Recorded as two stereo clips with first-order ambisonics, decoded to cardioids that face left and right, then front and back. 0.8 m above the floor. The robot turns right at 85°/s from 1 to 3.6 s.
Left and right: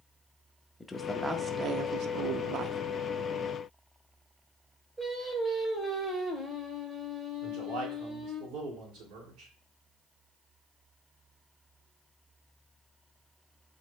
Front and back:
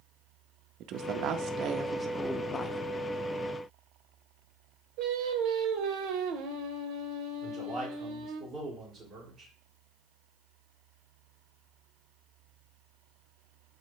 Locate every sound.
0.8 s a woman speaking: 165° left, 0.5 m; by 2.8 s 40° right, 0.5 m
5.0 s singing: 170° right, 1.2 m
7.4 s a man speaking: 115° right, 2 m